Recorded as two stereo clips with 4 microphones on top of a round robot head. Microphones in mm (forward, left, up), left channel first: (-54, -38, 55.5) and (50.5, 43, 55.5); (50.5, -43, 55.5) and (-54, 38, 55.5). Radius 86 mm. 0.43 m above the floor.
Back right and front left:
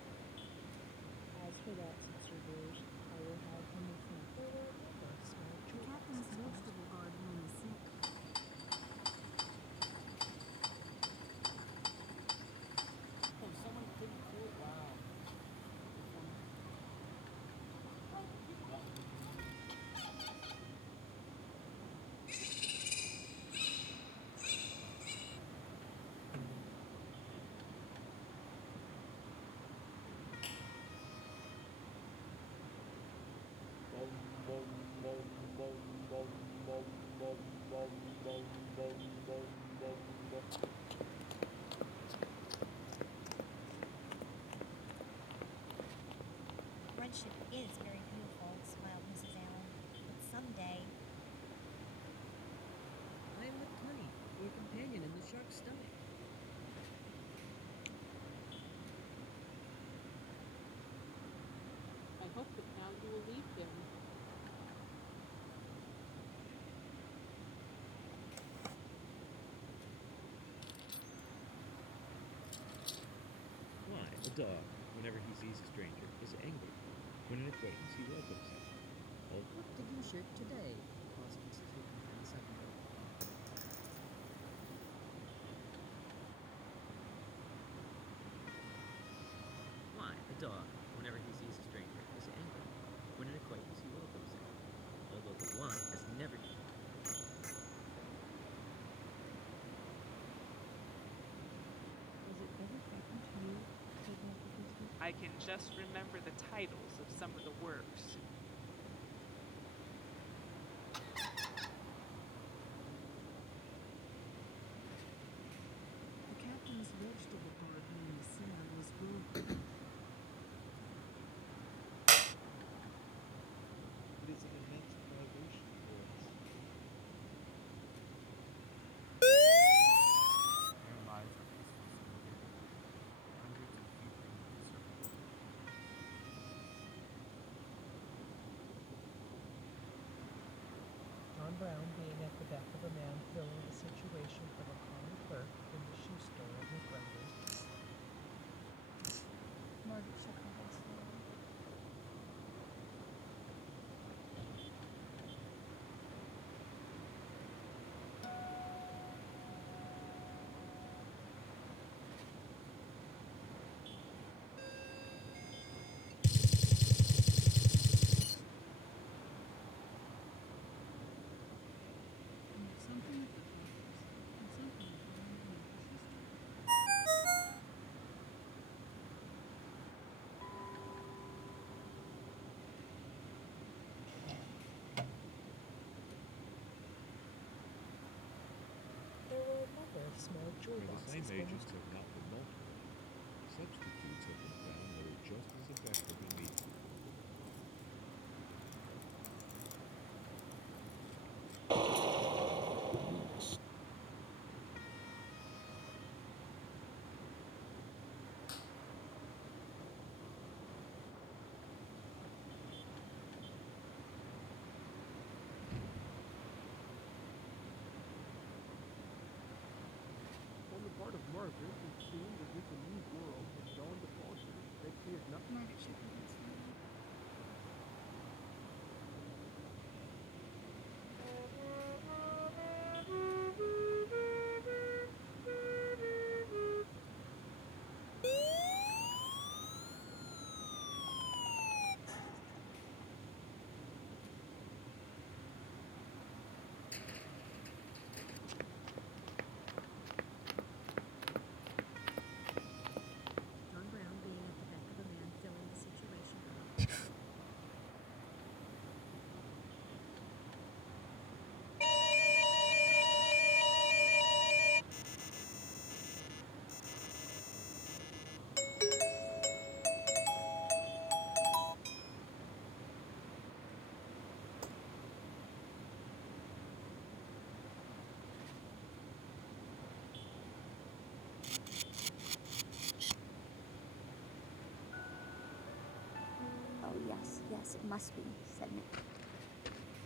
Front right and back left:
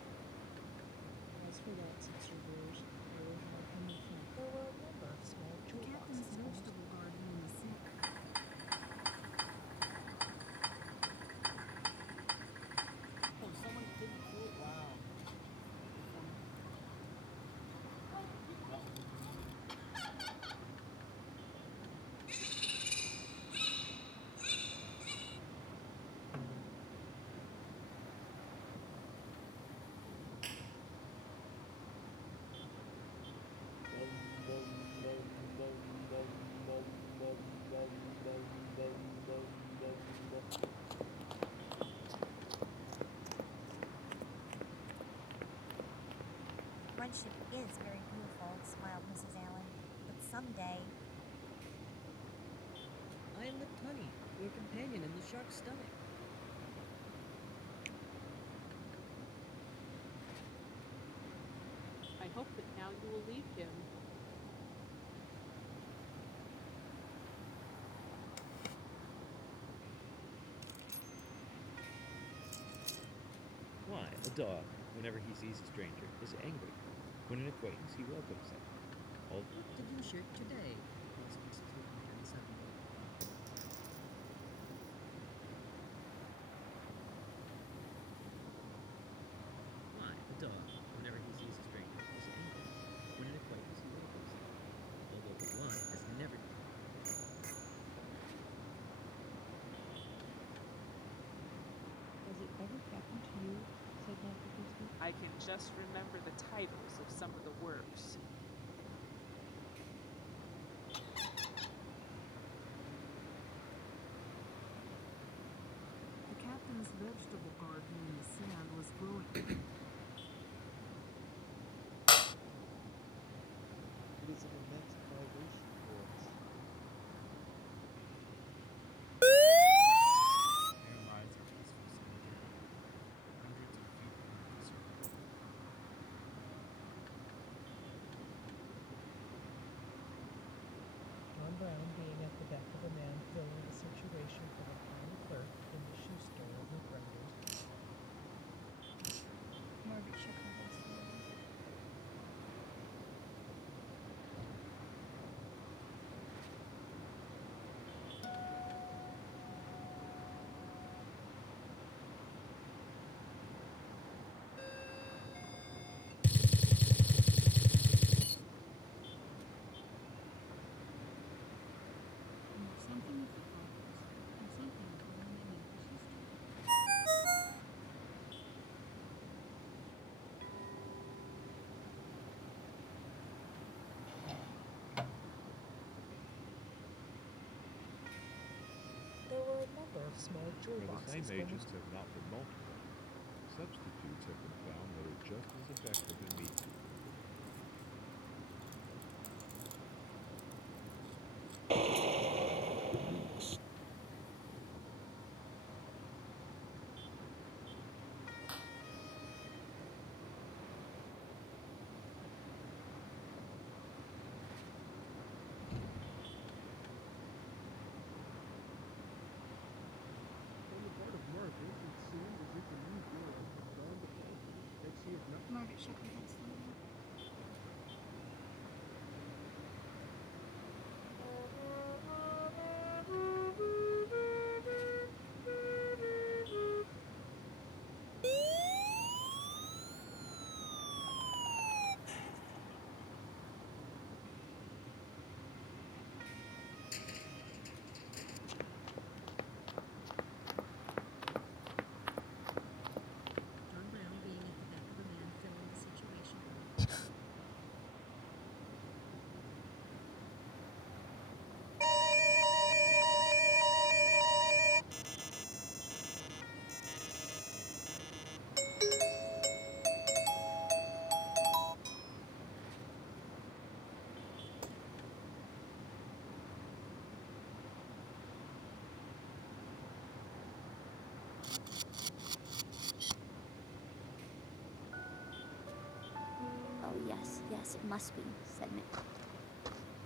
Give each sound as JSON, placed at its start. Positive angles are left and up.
{"t": 1.4, "sound": "a woman speaking", "azimuth_deg": 140}
{"t": 4.3, "sound": "a woman speaking", "azimuth_deg": -135}
{"t": 5.7, "sound": "a woman speaking", "azimuth_deg": -35}
{"t": 7.9, "sound": "a rattle", "azimuth_deg": -150}
{"t": 13.4, "sound": "a microwave", "azimuth_deg": -90}
{"t": 19.7, "sound": "laughter", "azimuth_deg": -125}
{"t": 22.3, "sound": "a bird", "azimuth_deg": -120}
{"t": 26.3, "sound": "a snare drum", "azimuth_deg": 60}
{"t": 30.4, "sound": "a clap", "azimuth_deg": 170}
{"t": 33.9, "sound": "singing", "azimuth_deg": -40}
{"t": 40.5, "sound": "running footsteps", "azimuth_deg": -85}
{"t": 47.0, "sound": "a woman speaking", "azimuth_deg": -110}
{"t": 53.3, "sound": "a man speaking", "azimuth_deg": -125}
{"t": 57.9, "sound": "a finger snap", "azimuth_deg": 165}
{"t": 62.2, "sound": "a woman speaking", "azimuth_deg": -120}
{"t": 68.4, "sound": "a drawer", "azimuth_deg": -35}
{"t": 70.6, "sound": "keys jangling", "azimuth_deg": -165}
{"t": 73.9, "sound": "a man speaking", "azimuth_deg": -130}
{"t": 79.5, "sound": "a man speaking", "azimuth_deg": -30}
{"t": 83.2, "sound": "a dropped coin", "azimuth_deg": 110}
{"t": 89.9, "sound": "a man speaking", "azimuth_deg": 125}
{"t": 95.4, "sound": "a bicycle bell", "azimuth_deg": 125}
{"t": 102.3, "sound": "a woman speaking", "azimuth_deg": 45}
{"t": 105.0, "sound": "a woman speaking", "azimuth_deg": -35}
{"t": 110.9, "sound": "laughter", "azimuth_deg": -55}
{"t": 116.3, "sound": "a woman speaking", "azimuth_deg": -115}
{"t": 119.3, "sound": "a thud", "azimuth_deg": 155}
{"t": 122.1, "sound": "a clap", "azimuth_deg": 15}
{"t": 124.2, "sound": "a man speaking", "azimuth_deg": -155}
{"t": 129.2, "sound": "a siren", "azimuth_deg": -145}
{"t": 130.8, "sound": "a man speaking", "azimuth_deg": -40}
{"t": 135.0, "sound": "a dropped coin", "azimuth_deg": 180}
{"t": 141.3, "sound": "a woman speaking", "azimuth_deg": -50}
{"t": 147.4, "sound": "dripping", "azimuth_deg": 110}
{"t": 149.8, "sound": "a woman speaking", "azimuth_deg": 150}
{"t": 154.2, "sound": "a whoosh", "azimuth_deg": 85}
{"t": 158.2, "sound": "a guitar", "azimuth_deg": -90}
{"t": 164.6, "sound": "a doorbell", "azimuth_deg": 40}
{"t": 166.2, "sound": "a gunshot", "azimuth_deg": -115}
{"t": 172.5, "sound": "a woman speaking", "azimuth_deg": -170}
{"t": 176.7, "sound": "a ringtone", "azimuth_deg": 90}
{"t": 180.4, "sound": "a clink", "azimuth_deg": 150}
{"t": 184.1, "sound": "a drawer", "azimuth_deg": 60}
{"t": 189.3, "sound": "a woman speaking", "azimuth_deg": -165}
{"t": 190.8, "sound": "a man speaking", "azimuth_deg": -120}
{"t": 195.5, "sound": "chewing", "azimuth_deg": -170}
{"t": 201.7, "sound": "a drill", "azimuth_deg": 95}
{"t": 208.5, "sound": "a clap", "azimuth_deg": -140}
{"t": 215.6, "sound": "a whoosh", "azimuth_deg": 10}
{"t": 220.7, "sound": "a man speaking", "azimuth_deg": 140}
{"t": 225.5, "sound": "a woman speaking", "azimuth_deg": -130}
{"t": 231.2, "sound": "a flute", "azimuth_deg": 5}
{"t": 238.2, "sound": "a siren", "azimuth_deg": 180}
{"t": 242.1, "sound": "breaking glass", "azimuth_deg": -80}
{"t": 246.9, "sound": "a cupboard door", "azimuth_deg": -60}
{"t": 248.5, "sound": "running footsteps", "azimuth_deg": 5}
{"t": 253.7, "sound": "a woman speaking", "azimuth_deg": 145}
{"t": 256.8, "sound": "breathing", "azimuth_deg": 20}
{"t": 261.8, "sound": "an alarm", "azimuth_deg": -155}
{"t": 264.9, "sound": "an alarm", "azimuth_deg": -130}
{"t": 268.6, "sound": "a doorbell", "azimuth_deg": 175}
{"t": 271.9, "sound": "a bell", "azimuth_deg": 85}
{"t": 274.6, "sound": "a gunshot", "azimuth_deg": 90}
{"t": 281.4, "sound": "a camera shutter", "azimuth_deg": 80}
{"t": 284.9, "sound": "a piano", "azimuth_deg": -155}
{"t": 286.8, "sound": "a woman speaking", "azimuth_deg": -125}
{"t": 288.9, "sound": "footsteps", "azimuth_deg": -155}